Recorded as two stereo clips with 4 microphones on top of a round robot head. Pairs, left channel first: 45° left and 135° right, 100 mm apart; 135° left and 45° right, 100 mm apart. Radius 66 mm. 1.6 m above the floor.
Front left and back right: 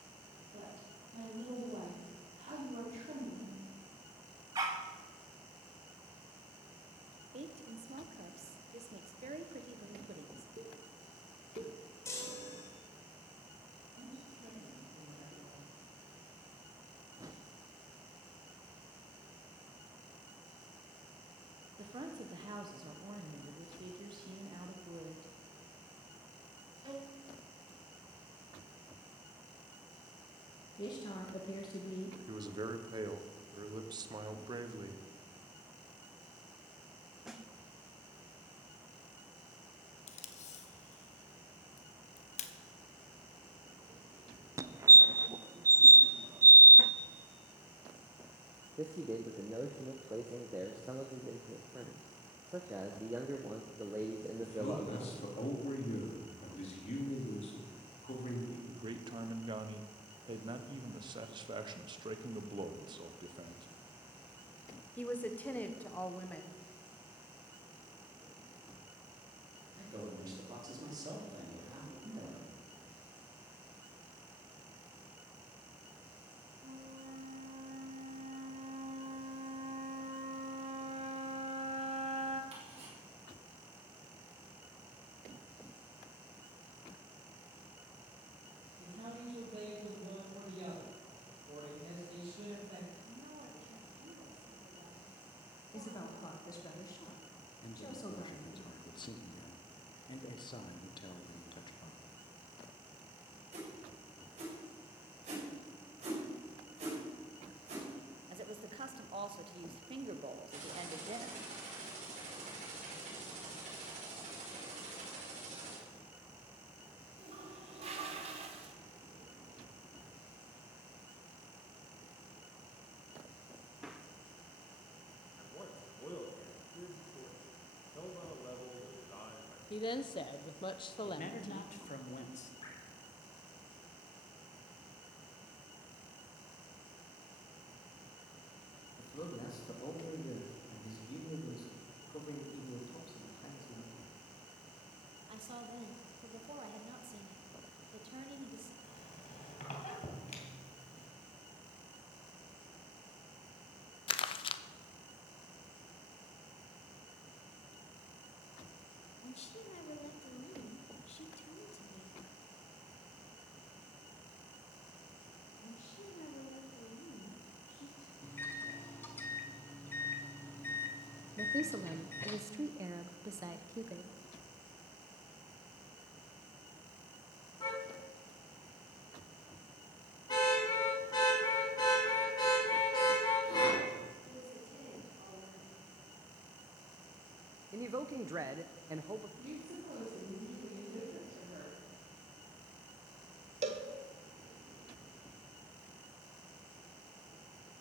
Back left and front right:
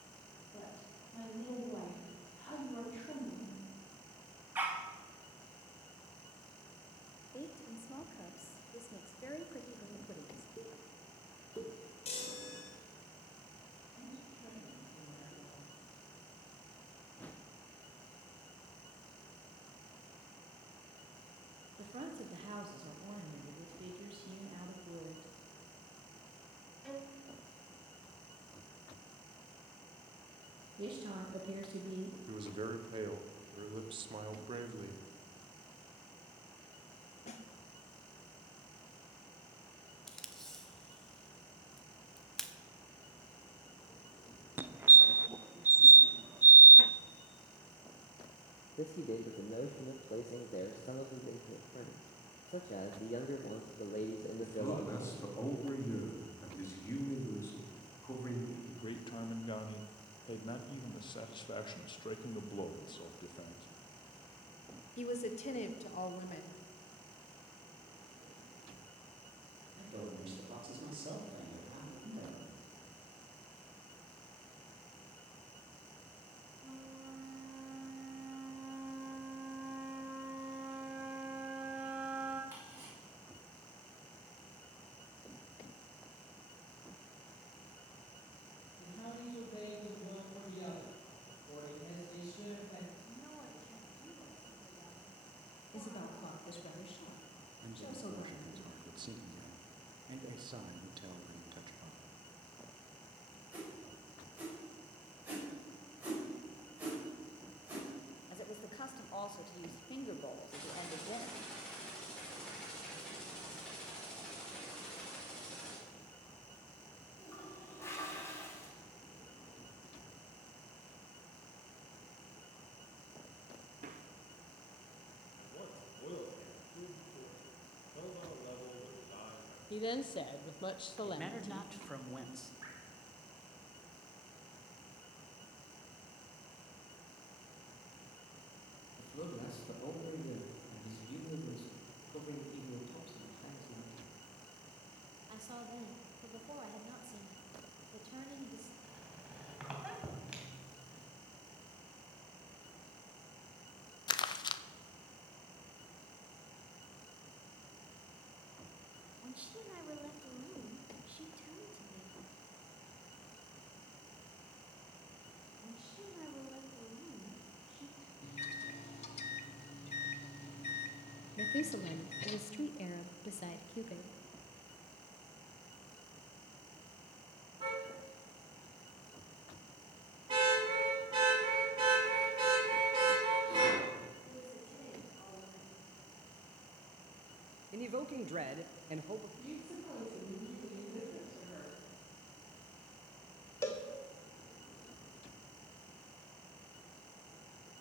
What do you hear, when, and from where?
0.5 s a woman speaking: 150° right, 5 m
4.5 s a dog barking: 110° right, 1.1 m
7.3 s a woman speaking: 160° right, 1.2 m
10.6 s a pop: 150° right, 1.9 m
12.1 s a chime: 110° left, 3 m
13.9 s a woman speaking: 160° right, 4.5 m
17.2 s a whoosh: 160° right, 0.6 m
21.8 s a woman speaking: 85° right, 1.1 m
26.8 s a violin: 135° right, 1.2 m
30.8 s a woman speaking: 5° right, 1.5 m
32.3 s a man speaking: 85° right, 1.1 m
37.3 s a snare drum: 140° left, 1.1 m
40.1 s tape being pulled: 50° left, 1.3 m
44.6 s a fire alarm: 100° right, 0.6 m
48.8 s a man speaking: 155° left, 0.8 m
54.4 s a man speaking: 70° left, 3 m
58.7 s a man speaking: straight behind, 1.1 m
65.0 s a woman speaking: 120° left, 1.1 m
69.8 s a man speaking: 85° right, 4 m
76.6 s a flute: 120° right, 1.0 m
82.5 s ticking: 115° right, 7 m
88.8 s a man speaking: 170° right, 3 m
93.0 s a woman speaking: 145° right, 3 m
95.7 s a woman speaking: 100° left, 2.5 m
97.6 s a man speaking: straight ahead, 1.3 m
103.5 s a whoosh: 120° right, 6 m
108.3 s a woman speaking: 175° right, 1.1 m
110.5 s typing on a keyboard: 140° right, 5 m
117.2 s a toilet flushing: 160° right, 2 m
123.8 s a man speaking: 50° right, 0.8 m
125.4 s a man speaking: 115° left, 1.4 m
129.7 s a woman speaking: 95° left, 0.7 m
131.0 s a man speaking: 50° left, 1.3 m
132.6 s dripping: 10° left, 7 m
139.0 s a man speaking: 100° left, 2.0 m
145.3 s a woman speaking: 100° right, 1.6 m
148.8 s a squeak: 35° left, 2 m
154.1 s crumpling: 85° left, 0.6 m
159.2 s a woman speaking: 30° left, 1.1 m
165.6 s a woman speaking: 40° left, 1.1 m
168.2 s a microwave: 115° left, 0.7 m
171.4 s a woman speaking: 165° left, 0.7 m
177.6 s a car horn: 5° right, 6.5 m
184.2 s a woman speaking: 150° right, 5.5 m
187.7 s a man speaking: 75° right, 0.6 m
189.4 s a woman speaking: 135° right, 3.5 m
193.6 s a cowbell: 160° right, 1.1 m